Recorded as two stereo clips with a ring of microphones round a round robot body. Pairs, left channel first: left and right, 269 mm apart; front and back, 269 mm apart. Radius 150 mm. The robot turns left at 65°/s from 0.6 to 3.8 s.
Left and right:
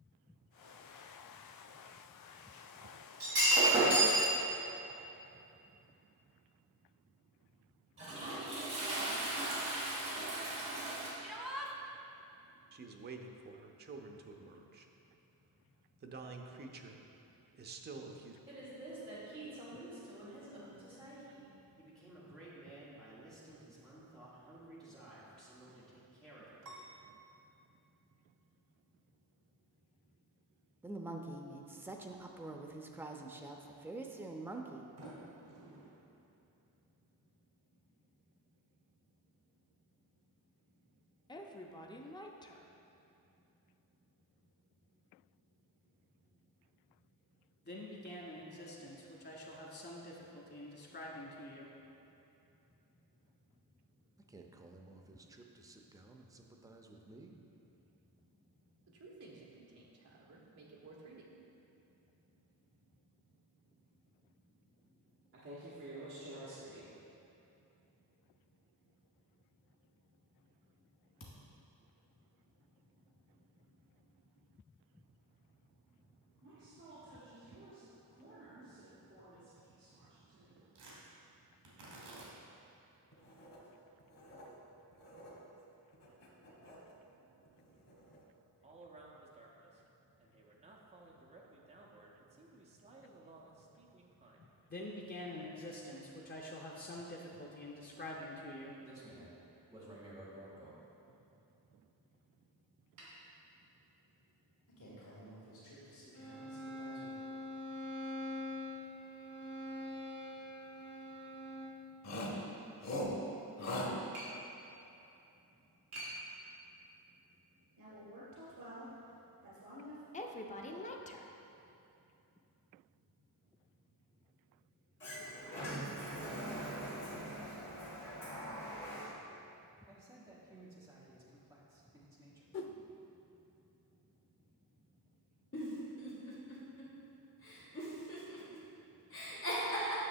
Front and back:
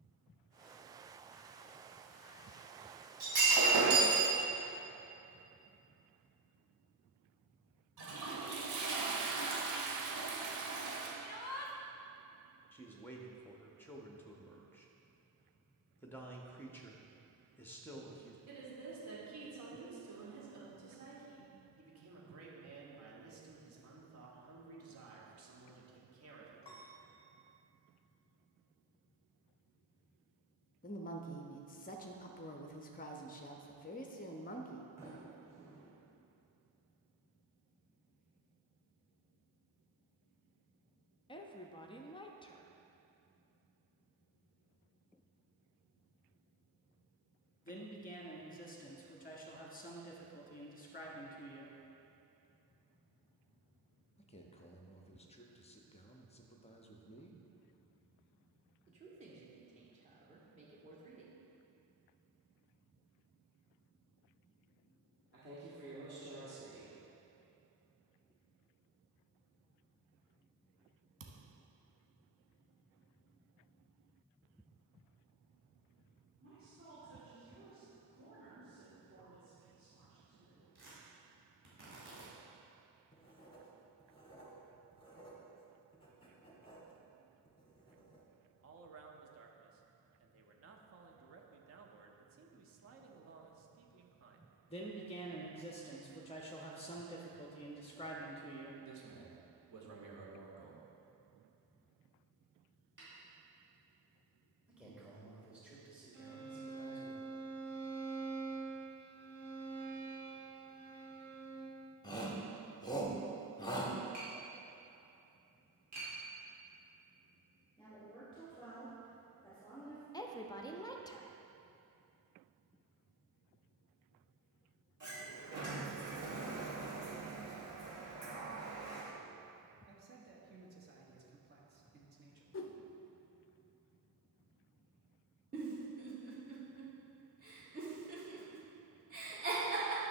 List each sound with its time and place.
3.2 s breaking glass: 135° right, 2.5 m; by 4.3 s 175° right, 2.5 m
8.0 s a toilet flushing: 160° right, 1.9 m
11.2 s a shout: 5° left, 0.9 m
12.7 s a man speaking: 80° right, 0.6 m
18.5 s a woman speaking: 170° right, 2.5 m
21.8 s a man speaking: 175° left, 1.5 m
26.6 s a piano: 80° right, 1.1 m
30.8 s a woman speaking: 15° right, 0.5 m
35.0 s a sliding door: 100° right, 2.5 m
41.3 s a woman speaking: 40° left, 0.5 m
47.6 s a man speaking: 50° left, 1.4 m
54.2 s a man speaking: 30° right, 0.6 m
58.9 s a man speaking: 115° right, 1.4 m
65.3 s a man speaking: 130° right, 1.3 m
71.2 s a thud: 140° left, 1.1 m
76.4 s a woman speaking: 135° right, 2 m
80.8 s tearing paper: 120° right, 2 m
83.1 s writing: 70° left, 1.6 m
88.6 s a man speaking: 155° right, 0.8 m
94.7 s a man speaking: 55° left, 0.7 m
98.8 s a man speaking: 170° right, 1.7 m
103.0 s a snare drum: 125° right, 2.5 m
104.7 s a man speaking: 95° left, 2 m
106.1 s a violin: 135° left, 1.5 m
112.0 s a shout: 75° left, 1.4 m
114.1 s tapping: 125° right, 2.5 m
117.8 s a woman speaking: 85° right, 2 m
120.1 s a woman speaking: 60° left, 0.6 m
125.0 s a sliding door: 135° left, 2.5 m
129.9 s a man speaking: 165° right, 1.3 m
132.5 s a whoosh: 45° left, 0.5 m
135.5 s a giggle: 125° left, 2 m